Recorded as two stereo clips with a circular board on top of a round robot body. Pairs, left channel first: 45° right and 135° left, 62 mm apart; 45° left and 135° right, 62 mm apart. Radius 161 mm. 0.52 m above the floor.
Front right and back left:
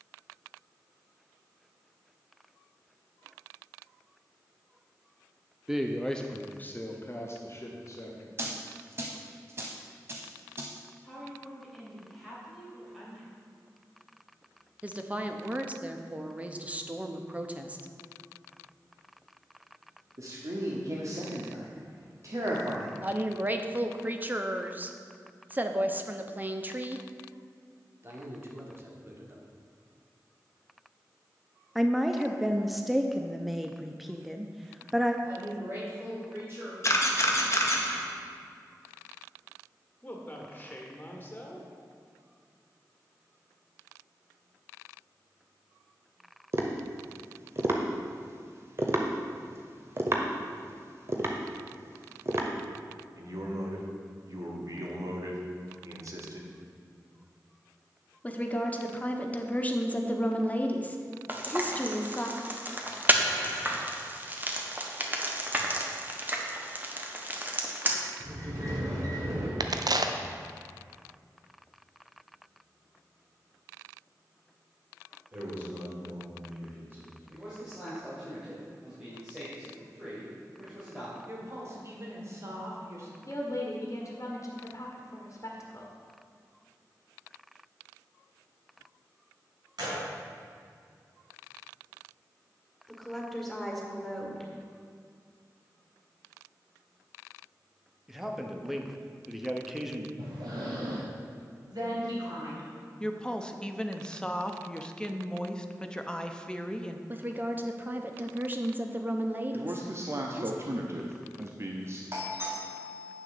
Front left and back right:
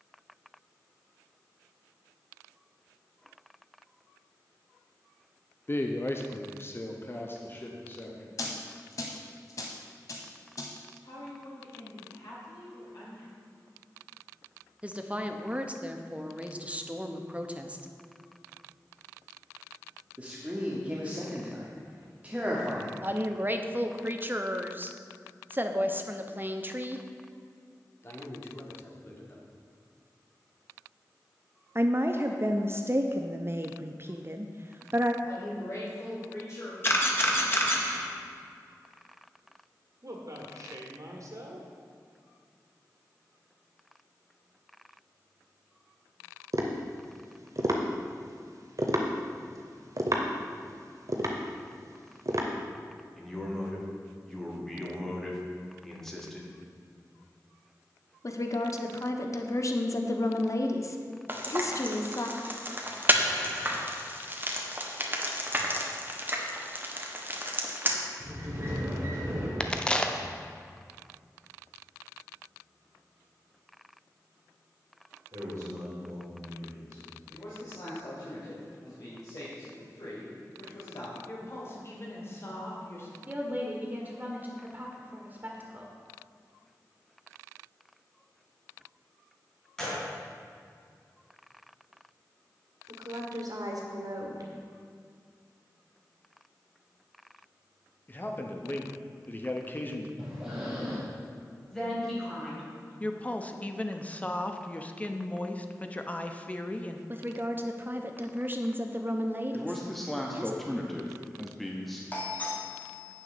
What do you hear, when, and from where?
5.7 s a man speaking: 60° left, 0.8 m; by 8.3 s 10° right, 1.8 m
8.4 s a dropped coin: 80° left, 0.6 m
11.0 s a woman speaking: 45° left, 4 m
14.8 s a woman speaking: 175° left, 1.0 m
20.2 s a man speaking: 160° left, 1.4 m
23.0 s a woman speaking: 175° right, 1.0 m
28.0 s a man speaking: 90° left, 1.9 m
31.8 s a woman speaking: 140° right, 0.7 m
35.2 s a woman speaking: 85° left, 3.5 m
36.8 s a camera shutter: 5° right, 1.6 m
40.0 s a man speaking: 110° right, 1.5 m
46.5 s tapping: 175° right, 0.6 m
53.2 s a man speaking: 130° left, 2 m
58.2 s a woman speaking: 20° left, 1.2 m
61.3 s frying: straight behind, 1.5 m
68.2 s a sliding door: 170° left, 1.9 m
69.6 s a crack: 120° left, 0.6 m
75.3 s a man speaking: 170° right, 3.5 m
77.3 s a man speaking: 60° left, 3 m
81.3 s a woman speaking: 90° left, 2 m
83.3 s a woman speaking: 75° right, 1.4 m
89.8 s a gunshot: 125° left, 3.5 m
92.9 s a woman speaking: 130° right, 2 m
98.1 s a man speaking: 50° left, 1.3 m
100.2 s breathing: 140° left, 3.5 m
101.6 s a woman speaking: 130° left, 4 m
103.0 s a woman speaking: 15° left, 1.0 m
107.1 s a woman speaking: straight behind, 1.1 m
109.5 s a man speaking: 130° left, 1.1 m
112.1 s a doorbell: 100° left, 2.5 m